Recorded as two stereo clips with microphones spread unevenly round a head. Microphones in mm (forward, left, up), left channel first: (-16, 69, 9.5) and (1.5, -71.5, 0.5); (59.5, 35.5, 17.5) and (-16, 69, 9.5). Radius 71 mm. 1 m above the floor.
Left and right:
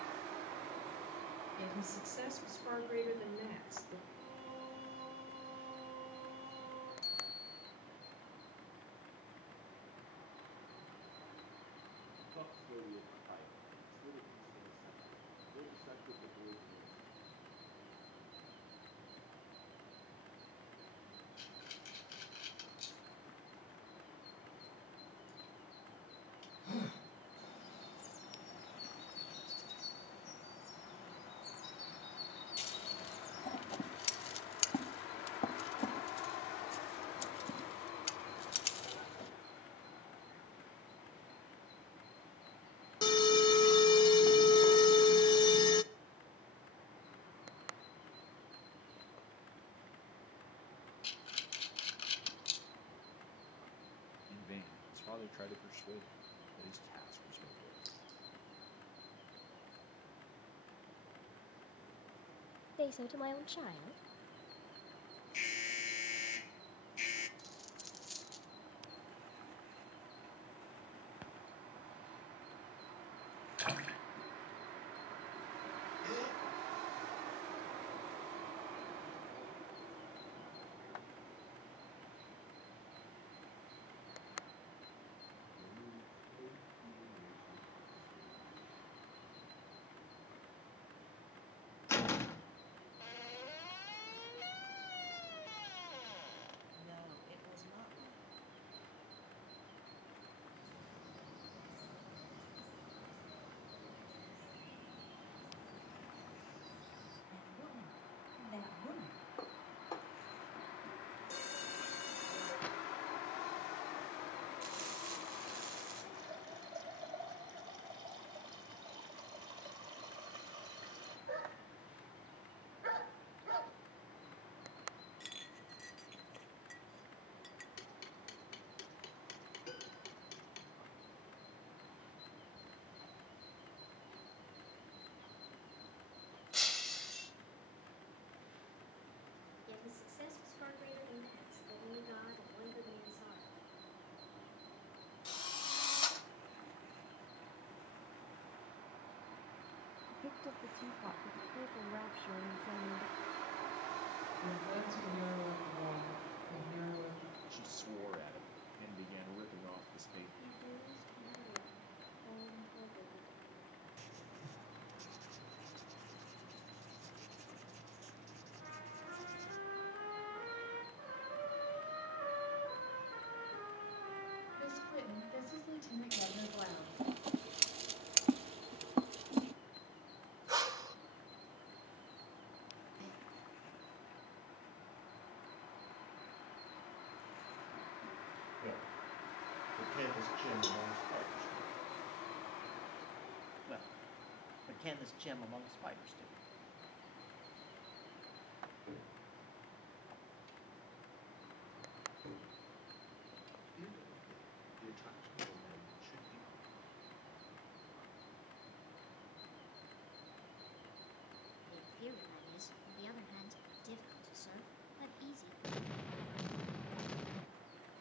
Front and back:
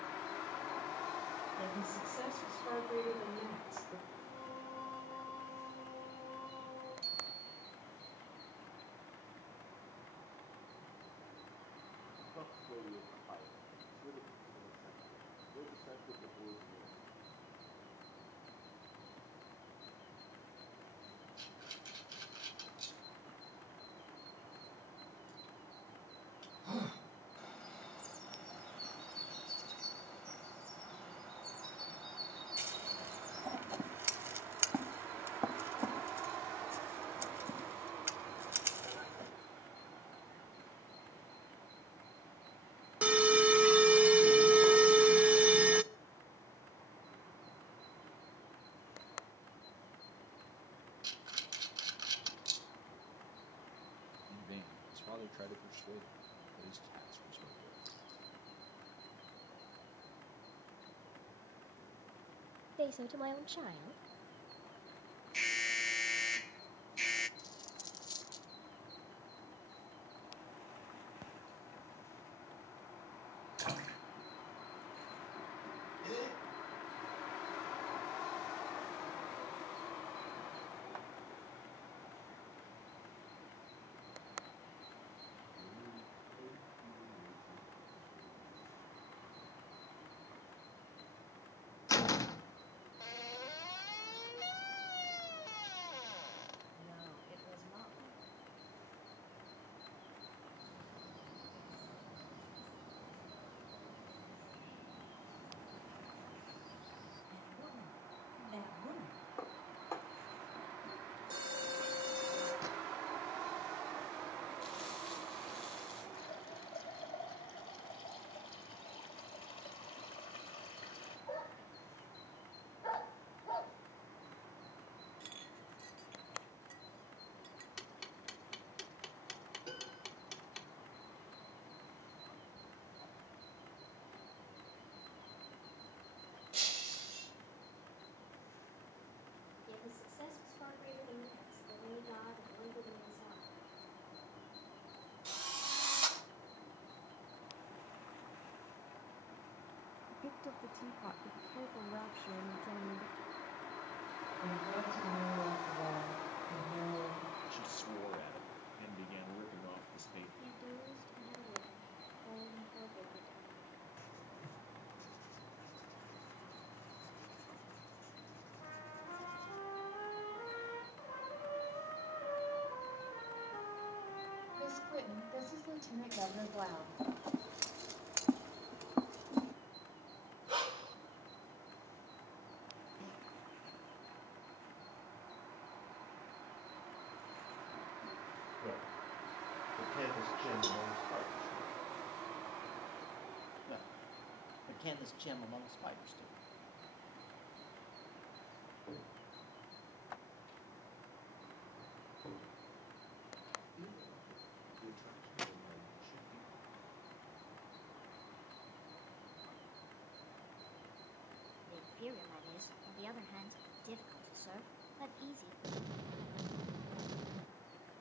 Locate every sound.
1.6 s a woman speaking: 105° right, 4.5 m; by 4.0 s 115° right, 3 m
4.1 s singing: 130° right, 6.5 m
7.0 s a bicycle bell: 160° left, 3.5 m
12.2 s a man speaking: 105° right, 2 m
21.4 s breathing: 125° left, 4.5 m
27.4 s a bird: 55° left, 1.6 m
32.6 s scissors: 100° left, 1.0 m
43.0 s an alarm: 115° left, 0.5 m
51.0 s breathing: 145° left, 1.4 m
54.3 s a man speaking: 165° left, 1.1 m
57.9 s a clink: 95° right, 5.5 m
62.8 s a woman speaking: 155° left, 0.7 m
65.3 s an alarm: 65° left, 0.9 m
67.4 s a dropped coin: 10° left, 1.0 m
71.2 s a splash: 160° right, 1.0 m
76.0 s a gasp: 45° right, 3 m
85.5 s a man speaking: 135° right, 5.5 m
91.9 s a door slam: 25° left, 0.7 m
96.7 s a woman speaking: 125° right, 1.7 m
100.5 s a bird: 145° right, 4.5 m
107.3 s a woman speaking: 170° left, 6.5 m
109.4 s dishes clattering: 35° left, 1.9 m
111.3 s an alarm: 140° left, 3 m
112.6 s a gunshot: 175° left, 1.0 m
114.6 s frying: 110° right, 6.5 m
116.1 s a running tap: 25° right, 2.5 m
121.3 s a dog barking: 75° right, 1.5 m
125.2 s a clink: 170° right, 0.8 m
127.8 s ticking: 70° left, 2.5 m
129.7 s a piano: 130° left, 7 m
132.6 s ticking: 140° right, 4 m
136.5 s breaking glass: 175° right, 2 m
139.7 s a woman speaking: 85° right, 4.5 m
145.2 s a drill: 155° left, 5.5 m
150.1 s a woman speaking: 40° right, 0.6 m
154.4 s a woman speaking: 100° right, 7 m
157.5 s a man speaking: 20° right, 1.4 m
160.4 s a woman speaking: 50° left, 2 m
164.0 s writing: 90° right, 0.5 m
168.6 s a trumpet: 85° right, 9 m
174.6 s a woman speaking: 105° left, 4.5 m
176.1 s scissors: 130° right, 0.6 m
180.5 s breathing: 150° right, 0.8 m
183.0 s a snare drum: 65° right, 9 m
188.6 s a man speaking: 125° right, 5.5 m
190.6 s a cowbell: 145° left, 1.0 m
193.7 s a man speaking: straight ahead, 2 m
198.6 s a cupboard door: 100° right, 3.5 m
203.8 s a man speaking: 170° right, 4 m
205.4 s a gunshot: 60° left, 1.6 m
211.7 s a woman speaking: 90° left, 1.5 m
215.6 s an explosion: straight behind, 0.5 m